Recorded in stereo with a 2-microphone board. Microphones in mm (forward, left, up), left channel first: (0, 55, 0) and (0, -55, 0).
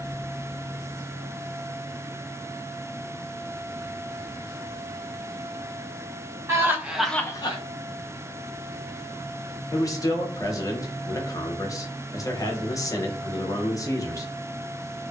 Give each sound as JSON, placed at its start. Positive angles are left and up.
{"t": 6.5, "sound": "laughter", "side_deg": -25, "distance_m": 0.9}
{"t": 9.7, "sound": "a man speaking", "side_deg": 30, "distance_m": 0.6}